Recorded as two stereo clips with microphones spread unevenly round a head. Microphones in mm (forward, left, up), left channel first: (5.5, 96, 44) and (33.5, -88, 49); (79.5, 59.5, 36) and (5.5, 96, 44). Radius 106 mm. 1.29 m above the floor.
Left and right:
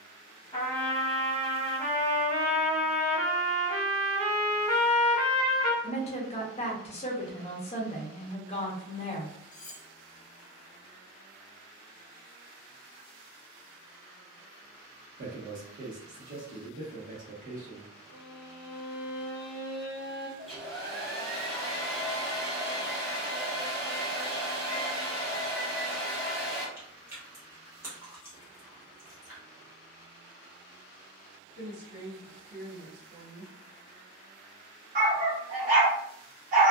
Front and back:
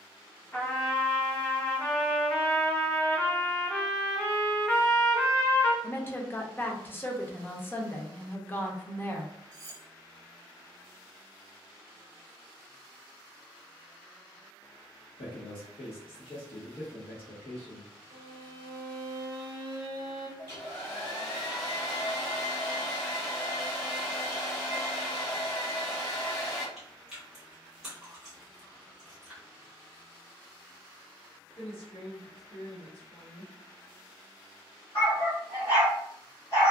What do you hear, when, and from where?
0.5 s a trumpet: 35° left, 1.5 m
5.8 s a woman speaking: 40° left, 0.8 m
9.5 s cutlery clinking: 120° left, 1.0 m
15.2 s a man speaking: 35° right, 1.0 m
18.1 s a violin: 120° left, 0.7 m
20.4 s a hair dryer: 10° left, 1.6 m
26.8 s chewing: 140° right, 0.7 m
31.6 s a woman speaking: 50° right, 1.4 m
35.0 s a dog barking: 90° right, 0.8 m